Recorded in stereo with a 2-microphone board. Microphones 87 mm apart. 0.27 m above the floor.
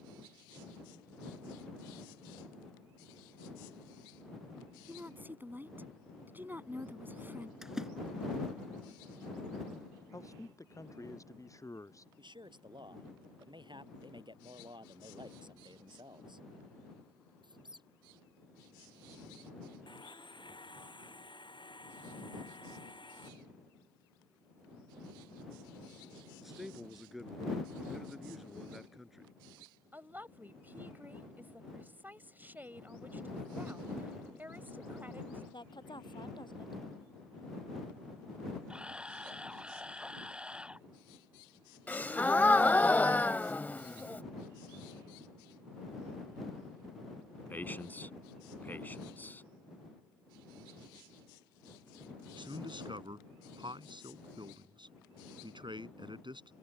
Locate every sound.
4.9 s a woman speaking: 25° right (ahead or behind)
7.6 s a splash: 5° right (ahead or behind)
10.1 s a man speaking: 40° left (ahead or behind)
12.2 s a man speaking: 60° right (ahead or behind)
17.4 s a squeak: 60° right (ahead or behind)
19.9 s a blender: 65° left (ahead or behind)
26.4 s a man speaking: centre (ahead or behind)
29.9 s a woman speaking: 20° right (ahead or behind)
35.5 s a woman speaking: 60° left (ahead or behind)
38.7 s a camera shutter: 10° right (ahead or behind)
41.9 s a gasp: 20° left (ahead or behind)
47.5 s a man speaking: 20° left (ahead or behind)
52.3 s a man speaking: 65° right (ahead or behind)